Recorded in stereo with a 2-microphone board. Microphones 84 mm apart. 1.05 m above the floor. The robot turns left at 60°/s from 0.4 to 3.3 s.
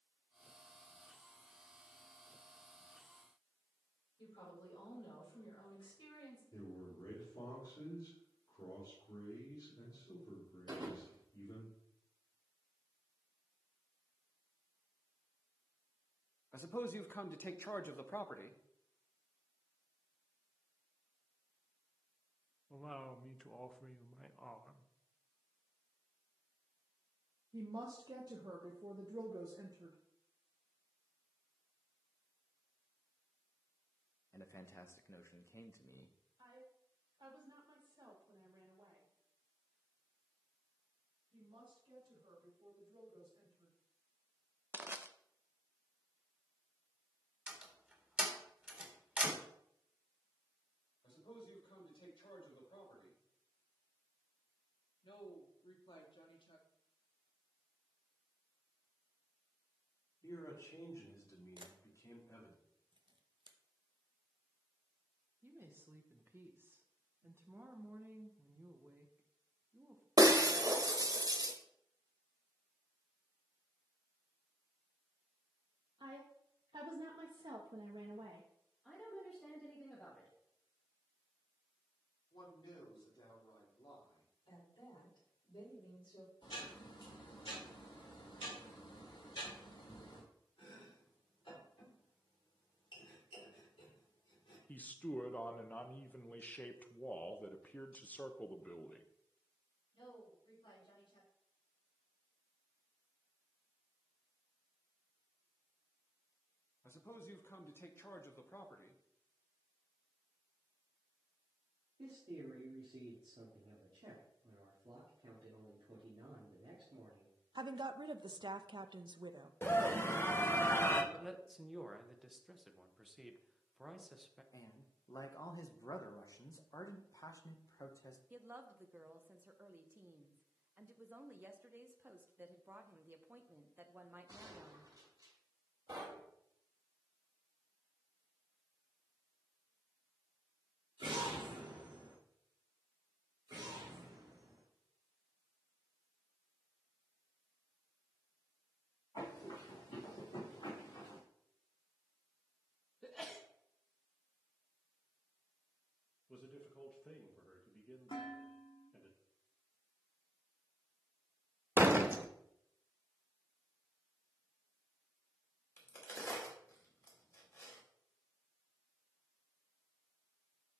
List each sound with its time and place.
4.2 s a woman speaking: 70° left (ahead or behind), 5.5 m
6.5 s a man speaking: 45° left (ahead or behind), 4 m
10.7 s a thud: 60° right (ahead or behind), 3.5 m
16.5 s a man speaking: 25° left (ahead or behind), 0.7 m
22.7 s a woman speaking: 10° left (ahead or behind), 0.7 m
27.5 s a woman speaking: 50° right (ahead or behind), 1.0 m
34.3 s a man speaking: 30° left (ahead or behind), 0.6 m
36.4 s a woman speaking: 60° right (ahead or behind), 2.5 m
41.3 s a woman speaking: 85° right, 4 m
44.7 s crushing: 25° right (ahead or behind), 0.6 m
47.5 s a door slam: 15° right (ahead or behind), 1.8 m
51.0 s a man speaking: 85° left, 3.5 m
55.0 s a woman speaking: 80° left, 1.9 m
60.2 s a man speaking: 35° left (ahead or behind), 1.9 m
61.6 s a camera shutter: 70° right (ahead or behind), 0.8 m
65.4 s a woman speaking: 25° right (ahead or behind), 0.9 m
70.2 s breaking glass: 50° right (ahead or behind), 1.1 m
76.0 s a woman speaking: 75° right (ahead or behind), 1.0 m
78.8 s a woman speaking: 20° left (ahead or behind), 2.0 m
82.3 s a man speaking: 60° left (ahead or behind), 3 m
84.5 s a woman speaking: 70° left (ahead or behind), 5 m
86.4 s ticking: 80° left, 2.5 m
90.6 s chopping: 75° left (ahead or behind), 3.5 m
94.7 s a man speaking: 20° left (ahead or behind), 0.7 m
99.9 s a woman speaking: 70° left (ahead or behind), 3.5 m
106.8 s a man speaking: 30° left (ahead or behind), 0.9 m
112.0 s a man speaking: 70° right (ahead or behind), 2.5 m
117.5 s a woman speaking: 65° right (ahead or behind), 0.6 m
119.6 s a scream: 25° left (ahead or behind), 1.0 m
121.1 s a man speaking: 5° right (ahead or behind), 0.9 m
124.5 s a man speaking: 40° left (ahead or behind), 1.0 m
128.3 s a woman speaking: 25° right (ahead or behind), 0.8 m
134.3 s a gunshot: 50° right (ahead or behind), 4.5 m
135.9 s knocking: 55° right (ahead or behind), 2.5 m
141.0 s an explosion: 75° right (ahead or behind), 3 m
143.5 s an explosion: 60° right (ahead or behind), 2.5 m
149.2 s running footsteps: 60° left (ahead or behind), 4.5 m; by 151.2 s 70° left (ahead or behind), 5.5 m
153.0 s a sneeze: 5° left (ahead or behind), 1.3 m
156.3 s a man speaking: 5° left (ahead or behind), 1.2 m
158.1 s dishes clattering: 85° left, 1.8 m
161.8 s a door slam: 25° right (ahead or behind), 0.7 m
165.8 s a crack: 35° left (ahead or behind), 2.5 m